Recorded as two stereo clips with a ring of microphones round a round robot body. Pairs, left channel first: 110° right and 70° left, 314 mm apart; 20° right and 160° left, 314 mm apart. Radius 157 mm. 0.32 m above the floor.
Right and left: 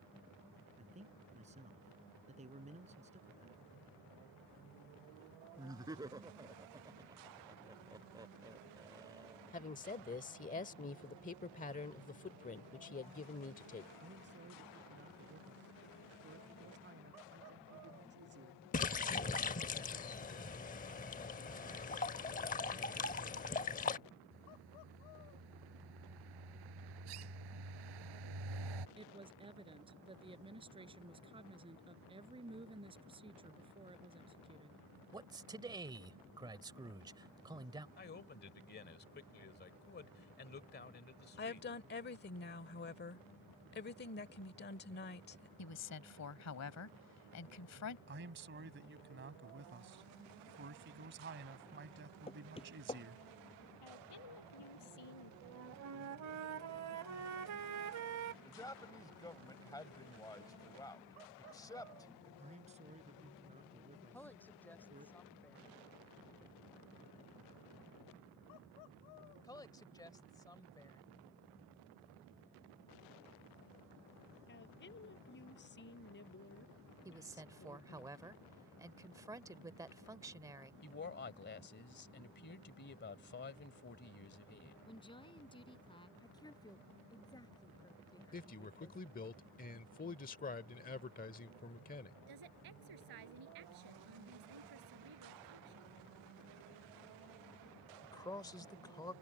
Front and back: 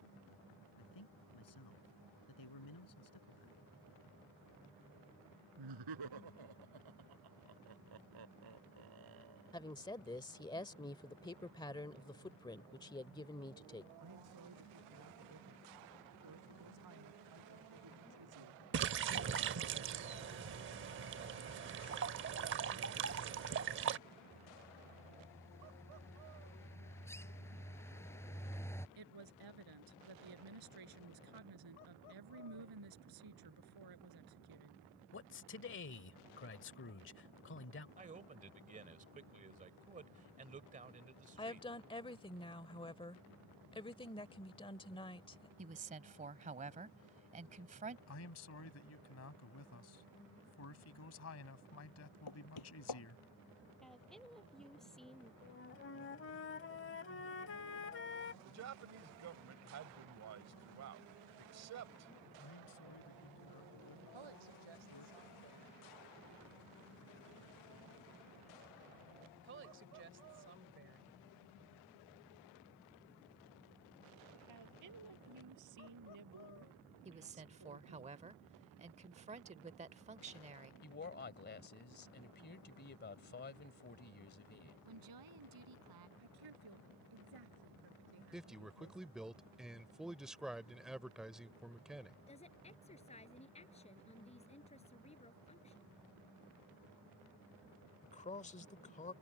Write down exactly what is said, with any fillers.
I think also not that they were minnows and stuck with them. Having said this, he asked me for the paper pattern of the footprint which he had given me to take. It was evident that the administration was cognizant of every move in this procedure before it was executed. "What's today?" cried Scrooge, calling down. I opened it again as quickly as I could and looked out into the street. "I have done everything now, however. Everything that can be done tonight." He was sent for, however, and confront... "I am sorry that you cannot go with us, for if he goes high enough, my death will be much easier." Have any of you seen... The Japanese government had been wise throughout, except... I'm sorry that you cannot go with us. Pulling suggests... Pulling suggests some variant. Have any of you seen Nibbler? He was sent for, however, and confronted with that functionary. He wore eyeglasses and appeared to be about five and forty years of age. When joy and duty clad, I can't feel exactly perfectly. fifty were quickly built and fully described in advertising for mechanic. Does it exercise any action on these intracerebral functions? Crosses the cockpit.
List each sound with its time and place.
0.8 s a man speaking: straight ahead
5.6 s laughter: 145° left
9.5 s a woman speaking: 85° right
14.0 s a man speaking: 125° left
18.7 s a splash: 165° right
24.3 s a bird: 60° left
29.0 s a woman speaking: 140° left
35.1 s a man speaking: straight ahead
38.0 s a man speaking: 150° right
41.4 s a woman speaking: 85° right
45.6 s a woman speaking: 140° right
48.1 s a man speaking: 15° left
52.3 s knocking: 40° right
53.8 s a woman speaking: 110° right
55.4 s a flute: 30° left
58.4 s a man speaking: 170° left
62.4 s a man speaking: straight ahead
64.1 s a woman speaking: 165° left
69.4 s a woman speaking: 175° left
74.5 s a woman speaking: 170° right
77.0 s a woman speaking: 130° left
80.8 s a woman speaking: 70° right
84.8 s a woman speaking: 175° left
86.2 s a woman speaking: 170° left
88.3 s a man speaking: 115° right
92.3 s a woman speaking: 50° left
98.0 s a man speaking: 50° right